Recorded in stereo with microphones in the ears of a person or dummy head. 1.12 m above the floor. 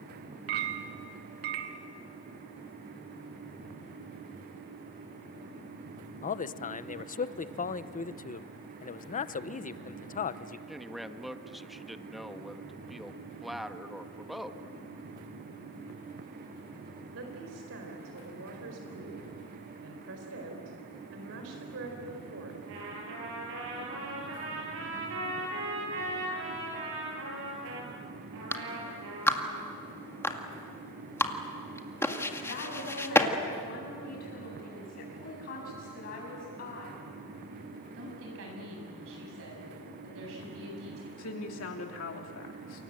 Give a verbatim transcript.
All this time, they were swiftly falling through the tube, and it was not so easy for them to talk as you... Jenny Rand looked as if she didn't know whether to feel flattered or provoked. Then they start with waters blue, and press out, and mash the bread with a fork. Sydney sounded Halifax.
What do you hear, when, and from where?
0.5 s a clink: 65° right (ahead or behind), 1.6 m
6.2 s a man speaking: 35° left (ahead or behind), 0.7 m
10.7 s a man speaking: centre (ahead or behind), 1.3 m
17.1 s a woman speaking: 70° right (ahead or behind), 5 m
22.7 s a trumpet: 85° right, 6.5 m
28.5 s a clap: 10° left (ahead or behind), 1.9 m
32.4 s a woman speaking: 50° left (ahead or behind), 8 m
37.9 s a woman speaking: 75° right (ahead or behind), 7.5 m
41.2 s a woman speaking: 75° left (ahead or behind), 3 m